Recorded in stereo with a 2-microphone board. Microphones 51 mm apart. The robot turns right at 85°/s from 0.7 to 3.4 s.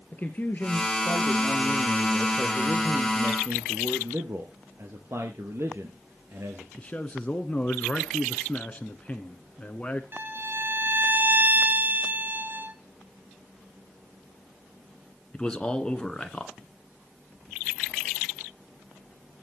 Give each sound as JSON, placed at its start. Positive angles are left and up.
{"t": 0.1, "sound": "a man speaking", "azimuth_deg": 40, "distance_m": 2.0}
{"t": 6.8, "sound": "a man speaking", "side_deg": 25, "distance_m": 1.1}
{"t": 10.1, "sound": "a violin", "side_deg": -45, "distance_m": 1.6}
{"t": 15.3, "sound": "a man speaking", "side_deg": 20, "distance_m": 1.8}